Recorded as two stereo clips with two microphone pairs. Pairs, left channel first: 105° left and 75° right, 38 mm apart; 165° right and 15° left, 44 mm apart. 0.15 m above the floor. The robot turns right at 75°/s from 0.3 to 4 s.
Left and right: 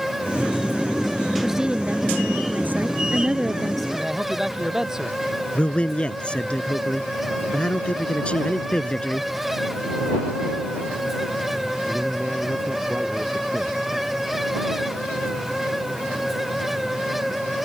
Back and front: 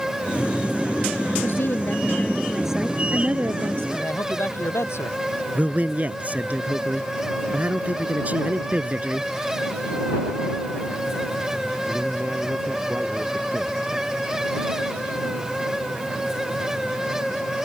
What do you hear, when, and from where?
1.4 s a woman speaking: 160° right; by 3.9 s 25° left
4.0 s a man speaking: 155° right; by 5.2 s 150° right
5.5 s a man speaking: 55° left
11.9 s a man speaking: 20° right